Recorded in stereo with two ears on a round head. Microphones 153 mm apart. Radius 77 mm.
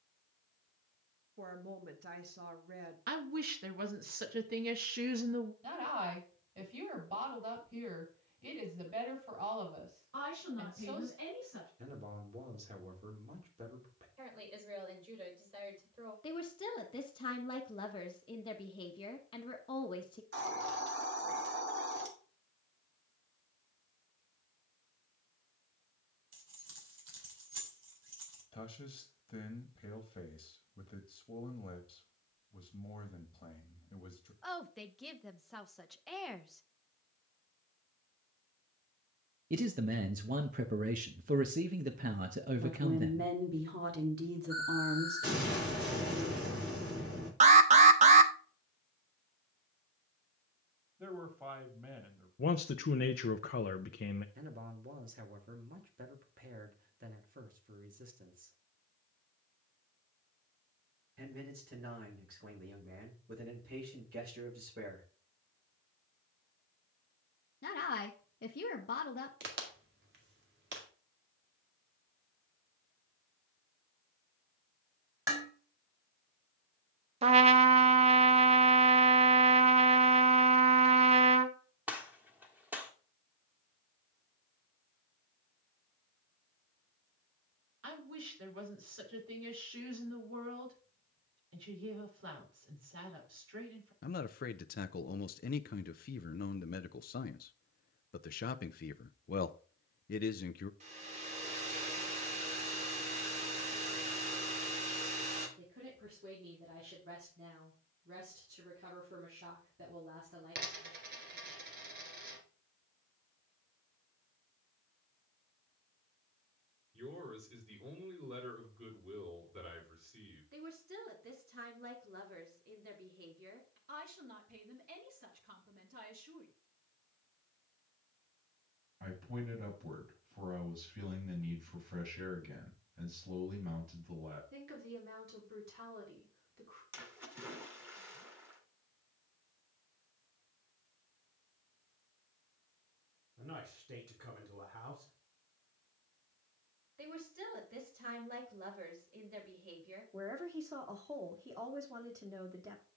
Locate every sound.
1.4 s a woman speaking: 65° right (ahead or behind), 1.7 m
3.1 s a woman speaking: 60° right (ahead or behind), 1.4 m
5.6 s a woman speaking: 40° right (ahead or behind), 4 m
10.1 s a woman speaking: 90° right, 4 m
11.8 s a man speaking: 40° right (ahead or behind), 2.5 m
14.2 s a woman speaking: 30° right (ahead or behind), 4.5 m
16.2 s a woman speaking: 30° left (ahead or behind), 1.0 m
20.3 s a hiss: 75° right (ahead or behind), 1.9 m
26.3 s keys jangling: 85° right, 2.5 m
28.5 s a man speaking: 30° left (ahead or behind), 1.3 m
34.4 s a woman speaking: centre (ahead or behind), 0.8 m
39.5 s a man speaking: 50° right (ahead or behind), 0.7 m
42.6 s a woman speaking: 65° right (ahead or behind), 3 m
44.5 s an explosion: 60° right (ahead or behind), 6 m
47.4 s an alarm: 45° right (ahead or behind), 0.9 m
51.0 s a man speaking: 10° right (ahead or behind), 2.5 m
52.4 s a man speaking: 60° left (ahead or behind), 0.6 m
54.4 s a man speaking: 55° right (ahead or behind), 1.6 m
61.2 s a man speaking: 60° right (ahead or behind), 5 m
67.6 s a woman speaking: 60° left (ahead or behind), 0.8 m
69.4 s a crack: 65° right (ahead or behind), 2 m
75.3 s dishes clattering: 20° right (ahead or behind), 3.5 m
77.2 s a trumpet: 35° right (ahead or behind), 0.7 m
81.9 s a gunshot: 10° right (ahead or behind), 1.5 m
87.8 s a woman speaking: 85° right, 3.5 m
94.0 s a man speaking: 55° left (ahead or behind), 0.5 m
100.8 s a hair dryer: 40° right (ahead or behind), 2 m
105.6 s a woman speaking: 55° right (ahead or behind), 3 m
110.5 s a dropped coin: 55° right (ahead or behind), 2 m
116.9 s a man speaking: 40° right (ahead or behind), 4.5 m
120.5 s a woman speaking: 60° right (ahead or behind), 3 m
123.9 s a woman speaking: 55° right (ahead or behind), 2.5 m
129.0 s a man speaking: 50° right (ahead or behind), 5.5 m
134.5 s a woman speaking: 60° right (ahead or behind), 4 m
136.9 s a splash: 15° right (ahead or behind), 1.9 m
143.4 s a man speaking: 60° right (ahead or behind), 2.5 m
147.0 s a woman speaking: 55° right (ahead or behind), 4 m
150.1 s a woman speaking: 20° right (ahead or behind), 2 m